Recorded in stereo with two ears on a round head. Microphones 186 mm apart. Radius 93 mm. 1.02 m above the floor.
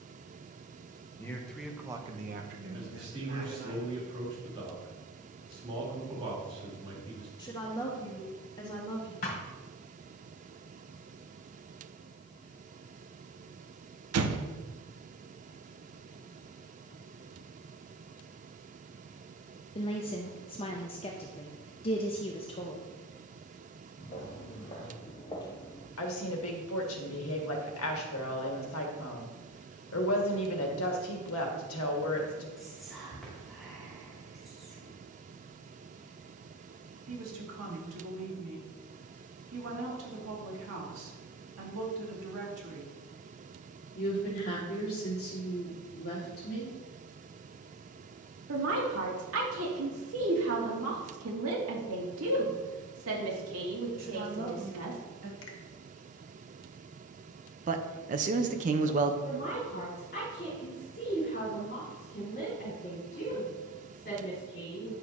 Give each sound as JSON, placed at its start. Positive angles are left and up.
{"t": 1.2, "sound": "a man speaking", "side_deg": 10, "distance_m": 1.4}
{"t": 2.7, "sound": "a man speaking", "side_deg": -25, "distance_m": 3.5}
{"t": 7.4, "sound": "a woman speaking", "side_deg": 20, "distance_m": 1.7}
{"t": 9.2, "sound": "a thud", "side_deg": 45, "distance_m": 1.8}
{"t": 14.1, "sound": "an explosion", "side_deg": -80, "distance_m": 0.8}
{"t": 19.8, "sound": "a woman speaking", "side_deg": 25, "distance_m": 0.7}
{"t": 24.0, "sound": "footsteps", "side_deg": 35, "distance_m": 2.5}
{"t": 26.0, "sound": "a woman speaking", "side_deg": 75, "distance_m": 1.7}
{"t": 32.6, "sound": "whispering", "side_deg": 0, "distance_m": 2.5}
{"t": 37.1, "sound": "a woman speaking", "side_deg": -75, "distance_m": 2.5}
{"t": 44.0, "sound": "a woman speaking", "side_deg": 50, "distance_m": 2.0}
{"t": 48.5, "sound": "a woman speaking", "side_deg": -75, "distance_m": 2.5}
{"t": 54.0, "sound": "a woman speaking", "side_deg": -45, "distance_m": 2.0}
{"t": 55.4, "sound": "a finger snap", "side_deg": 65, "distance_m": 1.1}
{"t": 57.7, "sound": "a man speaking", "side_deg": -35, "distance_m": 0.7}
{"t": 59.2, "sound": "a woman speaking", "side_deg": 55, "distance_m": 3.0}